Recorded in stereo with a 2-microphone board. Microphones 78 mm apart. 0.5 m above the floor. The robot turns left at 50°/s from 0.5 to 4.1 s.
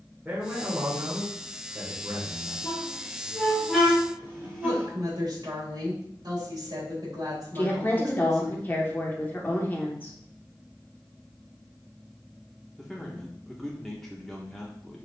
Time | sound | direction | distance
0.2 | a man speaking | 15° right | 1.4 m
2.6 | a squeak | 45° left (ahead or behind) | 1.8 m
4.6 | a woman speaking | 60° right (ahead or behind) | 2.5 m
7.5 | a woman speaking | 25° left (ahead or behind) | 1.0 m
12.8 | a man speaking | 5° left (ahead or behind) | 0.7 m